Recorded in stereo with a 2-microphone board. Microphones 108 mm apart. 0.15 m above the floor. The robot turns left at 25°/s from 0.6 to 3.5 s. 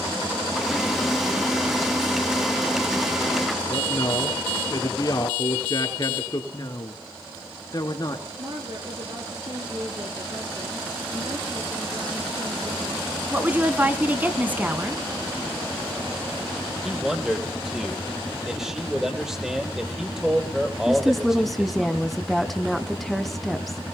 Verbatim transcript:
But no, it would be awful if Jack had to cook. No, there would not. Margaret was about the same age as her husband, and both had been blind from birth. What would you advise me to get, Miss Gower? He wondered, too, if she would understand if he told her all. Just as little Suzanne was about to mount the terrace steps,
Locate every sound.
3.7 s a man speaking: 40° left (ahead or behind), 3.5 m
6.5 s a woman speaking: 40° left (ahead or behind), 2.5 m
8.4 s a woman speaking: 45° right (ahead or behind), 2 m
13.3 s a woman speaking: 15° right (ahead or behind), 1.4 m
16.8 s a man speaking: 5° right (ahead or behind), 3.5 m
20.9 s a woman speaking: centre (ahead or behind), 1.1 m